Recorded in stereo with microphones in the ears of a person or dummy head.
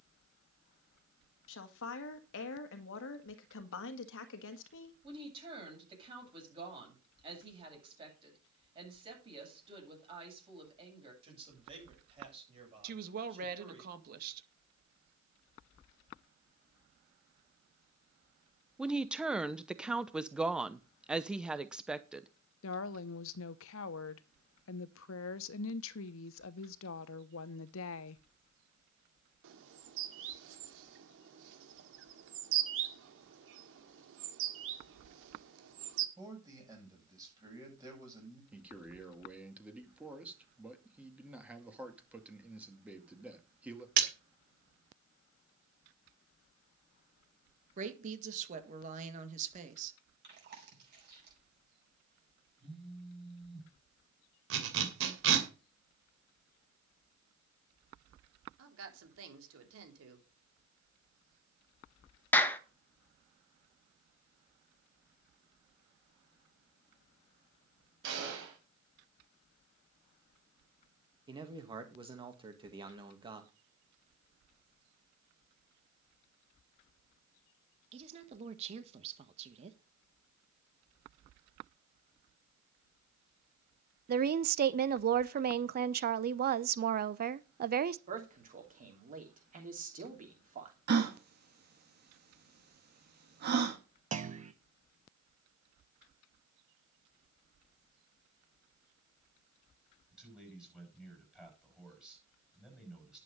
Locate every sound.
1.5 s a woman speaking: 75° left (ahead or behind), 1.6 m
5.0 s a woman speaking: 30° right (ahead or behind), 7.5 m
11.2 s a man speaking: 35° right (ahead or behind), 8 m
12.8 s a woman speaking: 50° right (ahead or behind), 1.7 m
18.8 s a woman speaking: centre (ahead or behind), 0.8 m
22.6 s a woman speaking: 75° left (ahead or behind), 0.8 m
29.4 s a bird: 70° right (ahead or behind), 1.8 m
36.2 s a man speaking: 20° right (ahead or behind), 7.5 m
38.5 s a man speaking: 5° right (ahead or behind), 1.9 m
44.0 s a splash: 50° right (ahead or behind), 1.5 m
47.8 s a woman speaking: 40° right (ahead or behind), 1.9 m
50.2 s chewing: 55° right (ahead or behind), 4 m
52.6 s a phone buzzing: centre (ahead or behind), 4 m
54.5 s a zipper: 70° right (ahead or behind), 2 m
58.6 s a woman speaking: 75° right (ahead or behind), 3 m
62.3 s a clap: 10° left (ahead or behind), 1.4 m
68.0 s a gunshot: 65° right (ahead or behind), 4.5 m
71.3 s a man speaking: 20° right (ahead or behind), 2 m
77.9 s a woman speaking: 35° right (ahead or behind), 0.9 m
84.1 s a woman speaking: 45° right (ahead or behind), 0.7 m
88.1 s a man speaking: 40° right (ahead or behind), 2.5 m
90.9 s a gasp: 50° right (ahead or behind), 1.7 m
94.1 s a clunk: 40° right (ahead or behind), 0.8 m
100.1 s a man speaking: 5° right (ahead or behind), 7.5 m